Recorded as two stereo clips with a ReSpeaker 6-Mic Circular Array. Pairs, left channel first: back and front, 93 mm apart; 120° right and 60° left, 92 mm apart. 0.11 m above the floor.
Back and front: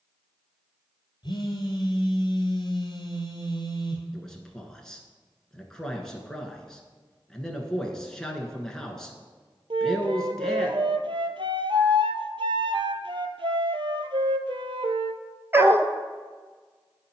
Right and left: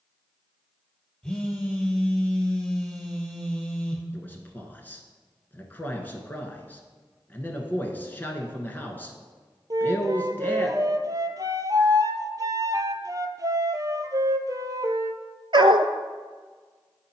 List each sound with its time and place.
1.2 s a phone buzzing: 160° left, 1.6 m
4.1 s a man speaking: 105° right, 1.2 m
9.7 s a flute: 15° left, 0.6 m
15.5 s a dog barking: 60° left, 0.6 m